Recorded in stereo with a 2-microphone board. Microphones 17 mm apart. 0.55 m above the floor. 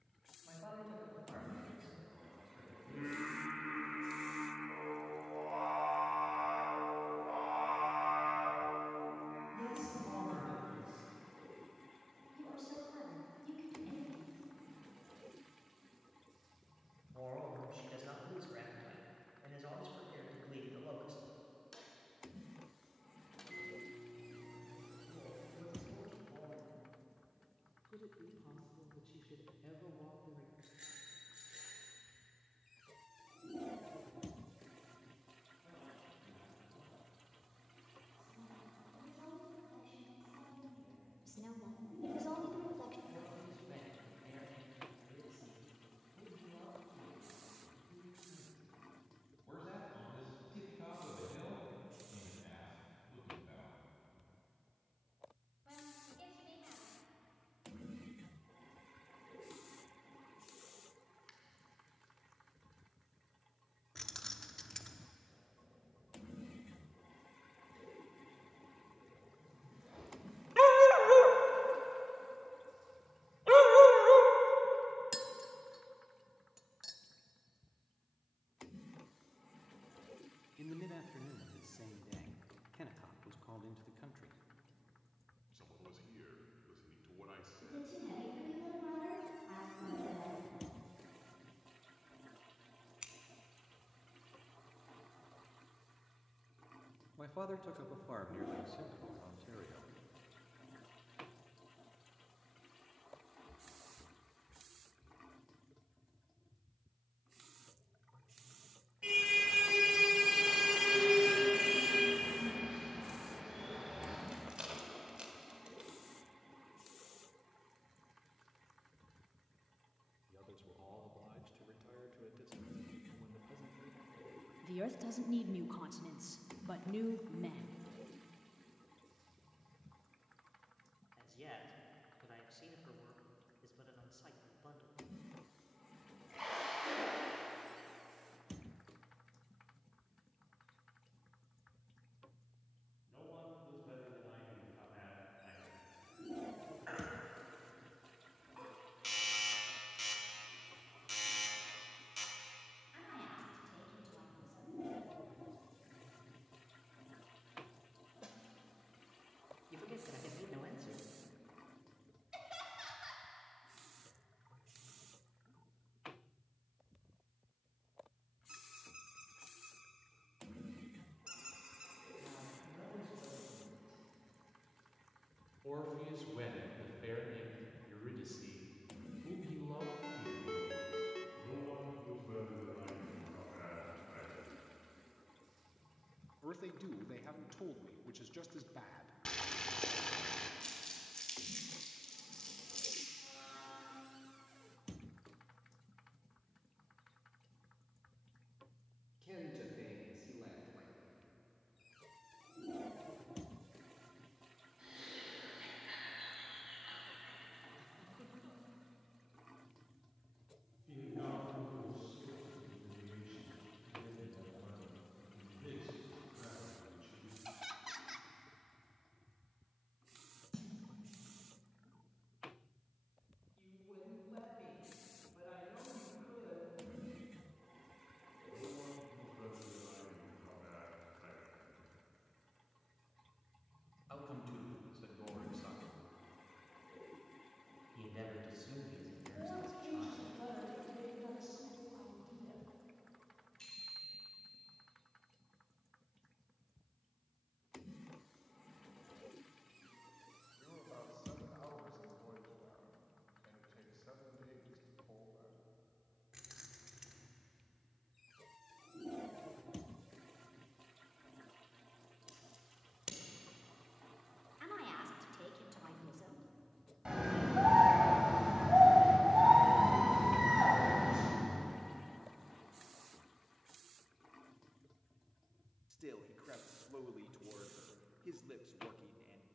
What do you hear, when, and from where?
0.5 s a man speaking: 20° right (ahead or behind), 4 m
2.9 s singing: 25° right (ahead or behind), 5 m
9.5 s a man speaking: 70° right (ahead or behind), 6 m
12.3 s a woman speaking: 15° right (ahead or behind), 4.5 m
17.1 s a man speaking: 70° right (ahead or behind), 3.5 m
21.7 s a drawer: 25° left (ahead or behind), 2.5 m
23.3 s a microwave: 25° left (ahead or behind), 0.9 m
25.1 s a woman speaking: 35° right (ahead or behind), 4 m
27.9 s a woman speaking: 45° left (ahead or behind), 1.2 m
30.6 s a bicycle bell: 75° right (ahead or behind), 6 m
35.6 s a man speaking: 5° left (ahead or behind), 6.5 m
38.2 s a woman speaking: 25° right (ahead or behind), 4.5 m
41.2 s a woman speaking: 15° left (ahead or behind), 1.6 m
43.1 s a man speaking: 15° right (ahead or behind), 4 m
49.5 s a man speaking: 60° left (ahead or behind), 3 m
55.6 s a woman speaking: 60° right (ahead or behind), 3 m
61.3 s a finger snap: 45° left (ahead or behind), 1.2 m
64.0 s keys jangling: 30° left (ahead or behind), 0.6 m
65.3 s a zipper: 70° right (ahead or behind), 3 m
70.6 s a dog barking: 35° right (ahead or behind), 0.9 m
75.1 s tapping: 25° right (ahead or behind), 0.6 m
80.6 s a man speaking: 30° left (ahead or behind), 0.7 m
85.5 s a man speaking: 40° right (ahead or behind), 1.4 m
87.6 s a woman speaking: 10° right (ahead or behind), 5.5 m
93.0 s scissors: 65° right (ahead or behind), 0.8 m
97.2 s a man speaking: 20° left (ahead or behind), 0.7 m
103.5 s footsteps: 30° left (ahead or behind), 1.1 m; by 105.2 s 50° left (ahead or behind), 1.8 m
109.0 s a car horn: 75° right (ahead or behind), 4.5 m
114.3 s a rattle: 70° right (ahead or behind), 1.3 m
120.3 s a man speaking: 30° right (ahead or behind), 1.4 m
124.6 s a woman speaking: centre (ahead or behind), 0.6 m
131.2 s a man speaking: 15° left (ahead or behind), 1.5 m
136.3 s a splash: 30° right (ahead or behind), 5 m
143.1 s a man speaking: 20° left (ahead or behind), 5 m
146.9 s a baby crying: 50° right (ahead or behind), 2.5 m
149.0 s a doorbell: centre (ahead or behind), 1.6 m
152.9 s a woman speaking: 5° left (ahead or behind), 3.5 m
158.2 s a snare drum: 60° right (ahead or behind), 1.3 m
159.7 s a man speaking: 45° right (ahead or behind), 1.4 m
162.3 s laughter: 40° right (ahead or behind), 1.6 m
168.5 s a squeak: 75° right (ahead or behind), 1.5 m
172.2 s a man speaking: 60° right (ahead or behind), 6 m
175.6 s a man speaking: centre (ahead or behind), 2 m
179.8 s a ringtone: 30° left (ahead or behind), 0.7 m
181.4 s a man speaking: 60° left (ahead or behind), 4.5 m
186.4 s a man speaking: 15° left (ahead or behind), 0.7 m
189.2 s boiling: 60° left (ahead or behind), 0.9 m
190.6 s crumpling: 55° left (ahead or behind), 1.8 m
193.2 s a blender: 65° right (ahead or behind), 6 m
199.2 s a man speaking: 45° right (ahead or behind), 1.7 m
204.8 s laughter: 70° right (ahead or behind), 5 m
207.8 s a giggle: 25° right (ahead or behind), 1.6 m
210.9 s a man speaking: 70° right (ahead or behind), 6.5 m
217.4 s laughter: 20° right (ahead or behind), 0.6 m
220.5 s a snare drum: 25° left (ahead or behind), 1.7 m
223.6 s a woman speaking: 80° left, 4.5 m
228.5 s a man speaking: 30° right (ahead or behind), 5 m
234.1 s a man speaking: 25° left (ahead or behind), 2 m
237.9 s a man speaking: 30° right (ahead or behind), 3 m
239.3 s a woman speaking: 15° right (ahead or behind), 4 m
243.6 s a bicycle bell: 35° left (ahead or behind), 4.5 m
250.6 s a man speaking: 15° left (ahead or behind), 2.5 m
256.3 s keys jangling: 25° right (ahead or behind), 1.0 m
262.3 s scissors: 55° right (ahead or behind), 1.5 m
264.6 s a woman speaking: 5° right (ahead or behind), 1.5 m
267.1 s a scream: 65° right (ahead or behind), 4 m
275.9 s a man speaking: 30° right (ahead or behind), 0.8 m